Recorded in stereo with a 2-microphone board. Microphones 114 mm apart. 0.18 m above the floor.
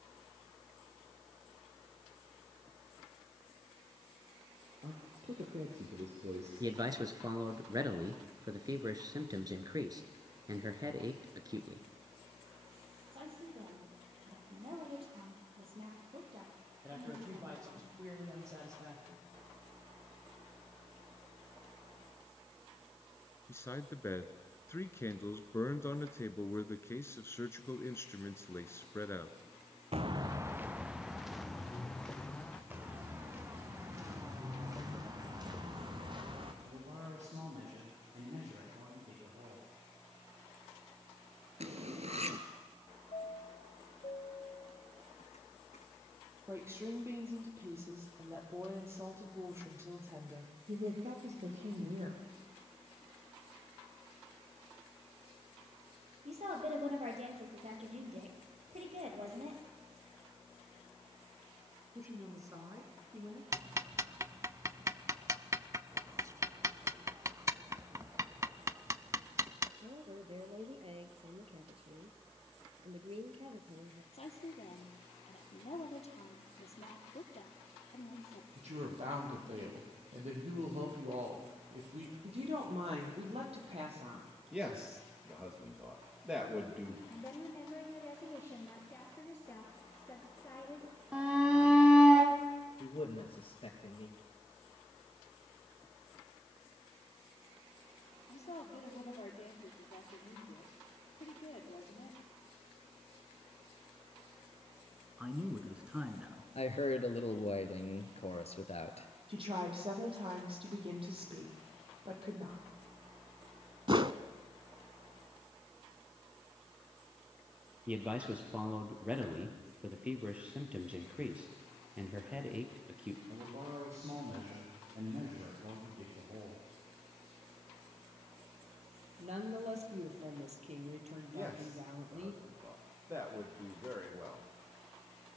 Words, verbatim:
The advice was followed readily, for the feverish symptoms increased, and her head ached acutely. Precisely then, at a familiar time, Miss Merrick looked up, but after a few bites it was clearly unsatisfactory. Beside the bed, three candles burned on a table where the case of surgical instruments lay spread out. We borrow a small measure, and measure it while you dig the hole. Break string beans into pieces and let boil in salted water until tender. Vous êtes là parce que rien. You saw a bit of one of our dances this afternoon, Dick. Pretty good, wasn't it? Pushing on the side, you went. However, there lay the eggs in the cabbagery, and the green caterpillar had precisely then, and at no other time, Miss Mapp looked up and then said, "But you are bound to fail, and then who will help you all? If we... If you don't mind, we'd like to pass on." Yes, the husband thought. That would do. And then remembering the resolution marked out for herself, subsided. You wouldn't have suspected me. You saw a bit of one of our dances this afternoon, Dick. Pretty good, wasn't it? I knew it was time now. I heard a little wailing chorus without. She tried several times to begin to speak, but could not. The advice was followed readily, for the feverish symptoms increased, and her head ached acutely. I will borrow a small measure, and measure it while you dig the hole. None the less beautiful, Miss King, returned Darby yes, valiantly. That would do very well.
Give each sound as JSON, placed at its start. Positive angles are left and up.
{"t": 4.8, "sound": "a man speaking", "side_deg": -70, "distance_m": 4.5}
{"t": 6.6, "sound": "a man speaking", "side_deg": -35, "distance_m": 2.5}
{"t": 13.1, "sound": "a woman speaking", "side_deg": -50, "distance_m": 7.0}
{"t": 16.8, "sound": "a man speaking", "side_deg": -30, "distance_m": 8.5}
{"t": 23.5, "sound": "a man speaking", "side_deg": 25, "distance_m": 1.8}
{"t": 29.9, "sound": "footsteps", "side_deg": -60, "distance_m": 0.8}
{"t": 32.7, "sound": "footsteps", "side_deg": -20, "distance_m": 6.0}
{"t": 36.6, "sound": "a man speaking", "side_deg": -80, "distance_m": 9.0}
{"t": 41.6, "sound": "cutlery clinking", "side_deg": -70, "distance_m": 1.8}
{"t": 43.1, "sound": "a chime", "side_deg": 75, "distance_m": 3.5}
{"t": 46.5, "sound": "a woman speaking", "side_deg": -25, "distance_m": 6.0}
{"t": 50.7, "sound": "a woman speaking", "side_deg": -75, "distance_m": 6.5}
{"t": 56.2, "sound": "a woman speaking", "side_deg": -75, "distance_m": 6.0}
{"t": 62.0, "sound": "a woman speaking", "side_deg": -30, "distance_m": 8.5}
{"t": 63.5, "sound": "ticking", "side_deg": -25, "distance_m": 0.6}
{"t": 69.8, "sound": "a woman speaking", "side_deg": -55, "distance_m": 3.5}
{"t": 74.1, "sound": "a woman speaking", "side_deg": 65, "distance_m": 4.5}
{"t": 78.5, "sound": "a woman speaking", "side_deg": -75, "distance_m": 8.0}
{"t": 82.2, "sound": "a woman speaking", "side_deg": -60, "distance_m": 7.0}
{"t": 84.5, "sound": "a man speaking", "side_deg": -10, "distance_m": 4.5}
{"t": 87.1, "sound": "a woman speaking", "side_deg": 20, "distance_m": 3.5}
{"t": 91.1, "sound": "a shout", "side_deg": -10, "distance_m": 5.5}
{"t": 92.8, "sound": "a man speaking", "side_deg": 50, "distance_m": 3.5}
{"t": 98.3, "sound": "a woman speaking", "side_deg": 70, "distance_m": 5.0}
{"t": 105.2, "sound": "a man speaking", "side_deg": -10, "distance_m": 2.5}
{"t": 106.5, "sound": "a man speaking", "side_deg": 65, "distance_m": 2.5}
{"t": 109.3, "sound": "a woman speaking", "side_deg": -50, "distance_m": 7.0}
{"t": 113.9, "sound": "a whoosh", "side_deg": -45, "distance_m": 0.8}
{"t": 117.9, "sound": "a man speaking", "side_deg": -10, "distance_m": 3.5}
{"t": 123.3, "sound": "a man speaking", "side_deg": -80, "distance_m": 7.5}
{"t": 129.2, "sound": "a woman speaking", "side_deg": -75, "distance_m": 4.5}
{"t": 131.3, "sound": "a man speaking", "side_deg": -25, "distance_m": 5.0}